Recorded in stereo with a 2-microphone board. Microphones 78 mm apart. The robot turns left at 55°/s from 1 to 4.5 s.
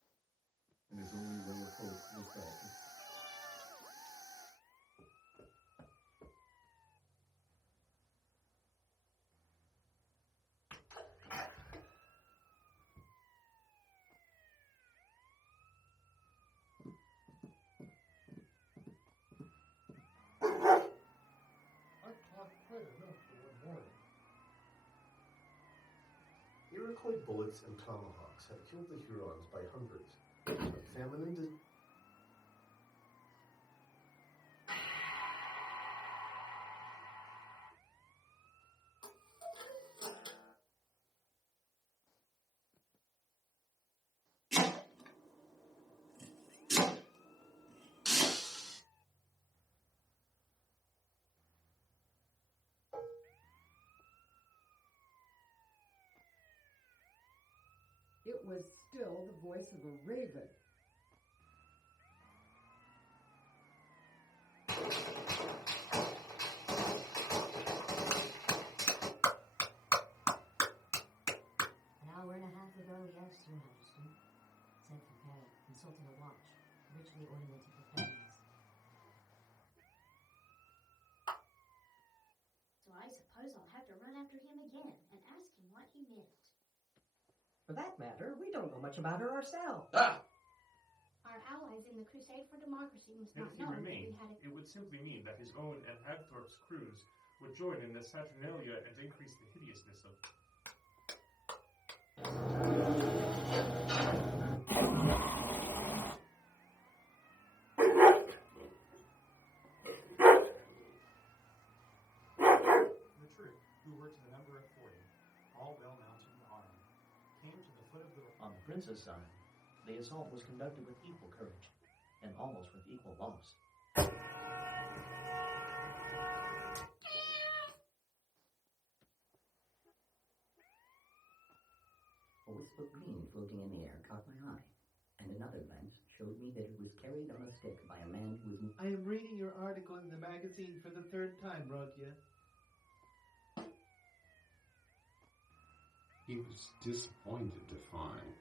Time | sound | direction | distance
0.9 | a man speaking | 5° left (ahead or behind) | 1.1 m
2.9 | a cat meowing | 125° right | 1.4 m
5.0 | footsteps | 40° left (ahead or behind) | 1.7 m
10.7 | a sneeze | 20° left (ahead or behind) | 1.8 m
16.8 | tapping | 55° left (ahead or behind) | 1.1 m
20.4 | a dog barking | 45° right (ahead or behind) | 0.7 m
22.0 | a man speaking | 15° right (ahead or behind) | 1.2 m
26.7 | a man speaking | 55° left (ahead or behind) | 1.7 m
30.5 | a thud | 20° right (ahead or behind) | 1.0 m
34.7 | breathing | 75° left (ahead or behind) | 1.4 m
39.0 | a chime | 80° left | 0.7 m
44.5 | chopping | centre (ahead or behind) | 1.0 m
48.0 | breaking glass | centre (ahead or behind) | 0.7 m
52.9 | dishes clattering | 10° right (ahead or behind) | 0.6 m
58.2 | a woman speaking | 25° right (ahead or behind) | 1.4 m
64.7 | a gunshot | 40° left (ahead or behind) | 2 m
68.1 | a clap | 35° left (ahead or behind) | 2 m
72.0 | a woman speaking | 5° left (ahead or behind) | 1.5 m
78.0 | a guitar | 45° left (ahead or behind) | 2 m
81.3 | a camera shutter | 80° left | 1.4 m
82.8 | a woman speaking | 45° left (ahead or behind) | 2.0 m
87.7 | a man speaking | 20° right (ahead or behind) | 1.3 m
89.9 | a shout | 5° right (ahead or behind) | 1.0 m
91.2 | a woman speaking | 10° right (ahead or behind) | 1.0 m
93.3 | a man speaking | 55° left (ahead or behind) | 1.9 m
100.2 | a clap | 25° left (ahead or behind) | 1.0 m
102.2 | a sliding door | 10° left (ahead or behind) | 0.9 m
104.7 | a splash | 25° left (ahead or behind) | 0.6 m
107.8 | a dog barking | 20° right (ahead or behind) | 0.7 m
113.2 | a man speaking | 55° left (ahead or behind) | 1.9 m
118.4 | a man speaking | 10° right (ahead or behind) | 1.0 m
124.0 | an alarm | 25° left (ahead or behind) | 1.5 m
127.0 | a cat meowing | 70° left (ahead or behind) | 0.5 m
132.5 | a man speaking | 20° right (ahead or behind) | 1.1 m
138.8 | a man speaking | 15° left (ahead or behind) | 1.0 m
143.6 | a snare drum | 65° left (ahead or behind) | 1.0 m
146.3 | a man speaking | 20° right (ahead or behind) | 1.4 m